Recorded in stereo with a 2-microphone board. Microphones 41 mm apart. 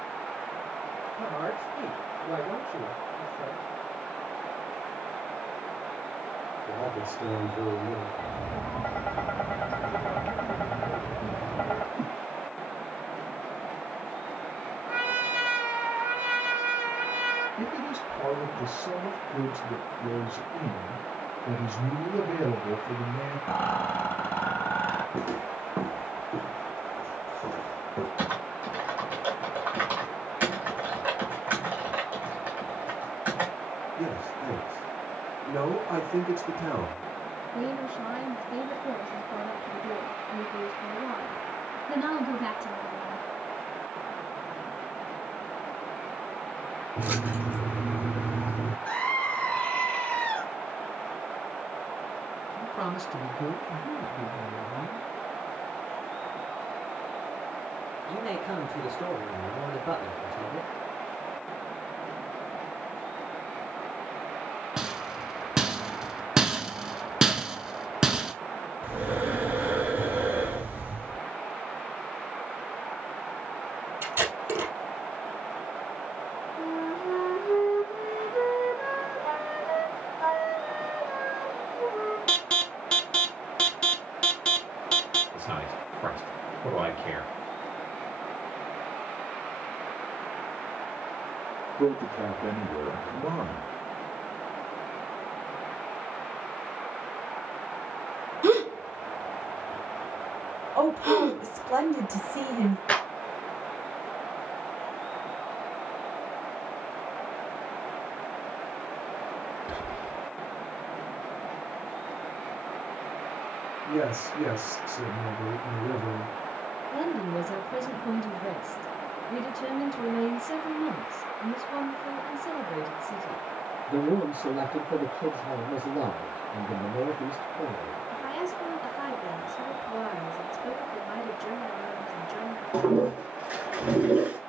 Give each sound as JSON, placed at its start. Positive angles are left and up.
{"t": 1.1, "sound": "a woman speaking", "side_deg": -40, "distance_m": 2.5}
{"t": 6.7, "sound": "a man speaking", "side_deg": -55, "distance_m": 3.0}
{"t": 8.2, "sound": "tapping", "side_deg": 40, "distance_m": 0.5}
{"t": 11.9, "sound": "a whoosh", "side_deg": -20, "distance_m": 0.9}
{"t": 14.9, "sound": "a trumpet", "side_deg": -35, "distance_m": 1.6}
{"t": 17.6, "sound": "a man speaking", "side_deg": -35, "distance_m": 2.5}
{"t": 23.5, "sound": "a rattle", "side_deg": 55, "distance_m": 1.8}
{"t": 25.1, "sound": "footsteps", "side_deg": -55, "distance_m": 1.5}
{"t": 28.2, "sound": "typing on a keyboard", "side_deg": -40, "distance_m": 2.5}
{"t": 34.0, "sound": "a man speaking", "side_deg": -60, "distance_m": 2.5}
{"t": 37.5, "sound": "a woman speaking", "side_deg": -25, "distance_m": 1.3}
{"t": 41.9, "sound": "a woman speaking", "side_deg": -20, "distance_m": 1.3}
{"t": 47.0, "sound": "a splash", "side_deg": -45, "distance_m": 1.0}
{"t": 48.9, "sound": "a scream", "side_deg": 40, "distance_m": 2.5}
{"t": 52.6, "sound": "a man speaking", "side_deg": 5, "distance_m": 1.2}
{"t": 58.1, "sound": "a man speaking", "side_deg": -5, "distance_m": 1.9}
{"t": 64.8, "sound": "a rattle", "side_deg": -15, "distance_m": 0.7}
{"t": 68.8, "sound": "breathing", "side_deg": -45, "distance_m": 1.3}
{"t": 74.0, "sound": "tape being pulled", "side_deg": -65, "distance_m": 3.0}
{"t": 76.6, "sound": "a flute", "side_deg": -15, "distance_m": 1.3}
{"t": 82.3, "sound": "an alarm", "side_deg": 25, "distance_m": 1.0}
{"t": 85.3, "sound": "a man speaking", "side_deg": -35, "distance_m": 2.5}
{"t": 91.8, "sound": "a man speaking", "side_deg": -55, "distance_m": 2.5}
{"t": 98.4, "sound": "a gasp", "side_deg": -70, "distance_m": 0.9}
{"t": 100.8, "sound": "a woman speaking", "side_deg": -65, "distance_m": 3.0}
{"t": 102.9, "sound": "a clap", "side_deg": 35, "distance_m": 0.9}
{"t": 109.7, "sound": "whispering", "side_deg": -30, "distance_m": 1.5}
{"t": 113.8, "sound": "a man speaking", "side_deg": -65, "distance_m": 3.0}
{"t": 116.9, "sound": "a woman speaking", "side_deg": 10, "distance_m": 1.4}
{"t": 123.9, "sound": "a man speaking", "side_deg": -40, "distance_m": 1.9}
{"t": 128.1, "sound": "a woman speaking", "side_deg": 0, "distance_m": 1.4}
{"t": 132.7, "sound": "a toilet flushing", "side_deg": -40, "distance_m": 0.7}